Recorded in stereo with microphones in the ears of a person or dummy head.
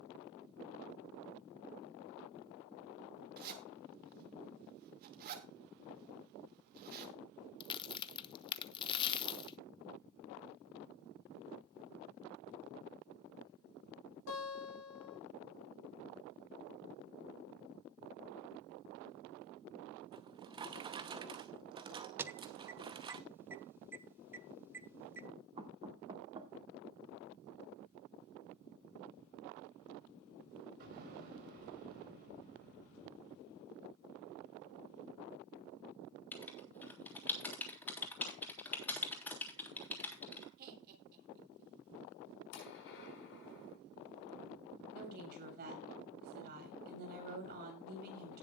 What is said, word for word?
danger of that, said I, and then I rode on, leaving him to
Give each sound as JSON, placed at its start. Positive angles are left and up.
{"t": 3.4, "sound": "a zipper", "side_deg": -45, "distance_m": 2.0}
{"t": 7.6, "sound": "a crack", "side_deg": 30, "distance_m": 0.7}
{"t": 14.3, "sound": "a guitar", "side_deg": 85, "distance_m": 5.5}
{"t": 20.1, "sound": "a drawer", "side_deg": -25, "distance_m": 0.7}
{"t": 22.2, "sound": "an alarm", "side_deg": -10, "distance_m": 0.7}
{"t": 25.6, "sound": "knocking", "side_deg": -30, "distance_m": 1.9}
{"t": 30.8, "sound": "an explosion", "side_deg": -50, "distance_m": 7.5}
{"t": 36.3, "sound": "writing", "side_deg": 15, "distance_m": 3.0}
{"t": 40.6, "sound": "laughter", "side_deg": -45, "distance_m": 3.0}
{"t": 42.5, "sound": "a gunshot", "side_deg": 75, "distance_m": 5.0}
{"t": 44.9, "sound": "a woman speaking", "side_deg": -50, "distance_m": 8.0}